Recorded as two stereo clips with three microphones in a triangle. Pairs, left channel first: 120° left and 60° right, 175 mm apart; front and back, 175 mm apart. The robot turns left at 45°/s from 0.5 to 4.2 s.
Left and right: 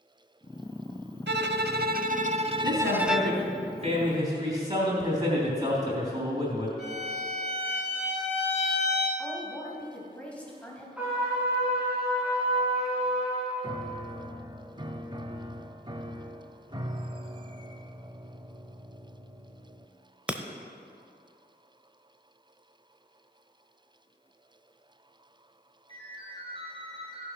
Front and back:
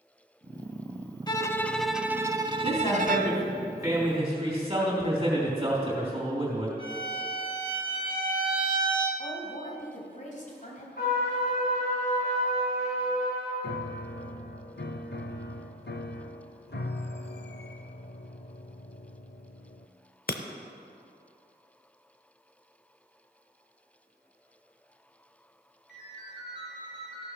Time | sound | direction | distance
1.3 | a violin | 60° right | 0.5 m
2.6 | a man speaking | 50° right | 3.5 m
6.8 | a violin | 120° left | 2.5 m
9.2 | a woman speaking | 40° left | 2.5 m
11.0 | a trumpet | 25° left | 4 m
13.6 | a piano | straight ahead | 0.6 m
20.3 | breaking glass | 25° left | 0.8 m
25.9 | a ringtone | 5° right | 3 m